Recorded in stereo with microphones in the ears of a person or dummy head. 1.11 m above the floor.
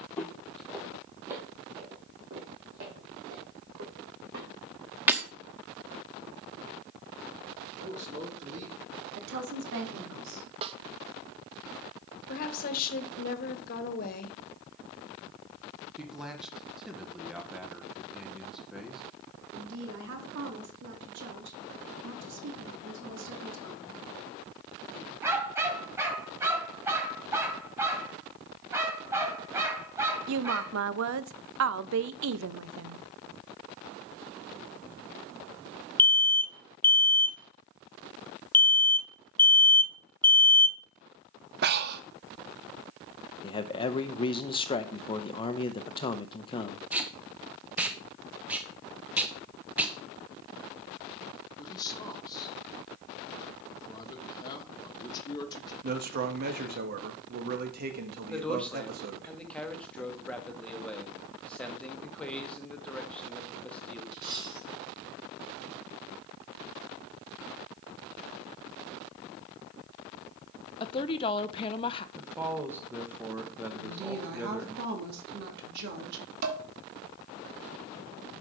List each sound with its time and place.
0.2 s footsteps: 15° left (ahead or behind), 2 m; by 4.5 s 65° right (ahead or behind), 3.5 m
5.1 s breaking glass: 15° right (ahead or behind), 0.8 m
7.8 s a man speaking: 40° right (ahead or behind), 3 m
9.2 s a woman speaking: 70° right (ahead or behind), 2.5 m
10.6 s a snare drum: 35° right (ahead or behind), 0.6 m
12.3 s a woman speaking: 50° left (ahead or behind), 1.4 m
16.0 s a man speaking: centre (ahead or behind), 1.0 m
19.5 s a woman speaking: 75° right (ahead or behind), 2.5 m
25.2 s a dog barking: 15° right (ahead or behind), 1.5 m
30.3 s a woman speaking: 75° right (ahead or behind), 0.7 m
36.0 s an alarm: 20° left (ahead or behind), 0.6 m
41.6 s breathing: 40° right (ahead or behind), 0.7 m
43.4 s a man speaking: 35° left (ahead or behind), 0.8 m
46.9 s tape being pulled: 5° right (ahead or behind), 0.9 m
51.6 s a man speaking: 25° left (ahead or behind), 1.7 m
55.8 s a man speaking: 50° right (ahead or behind), 1.5 m
58.3 s a man speaking: 10° left (ahead or behind), 1.2 m
64.1 s a dropped coin: 25° right (ahead or behind), 2.5 m
70.8 s a woman speaking: 35° left (ahead or behind), 0.7 m
72.2 s a man speaking: 5° right (ahead or behind), 1.4 m
73.8 s a woman speaking: 50° right (ahead or behind), 2.5 m
76.4 s dishes clattering: 45° right (ahead or behind), 2.0 m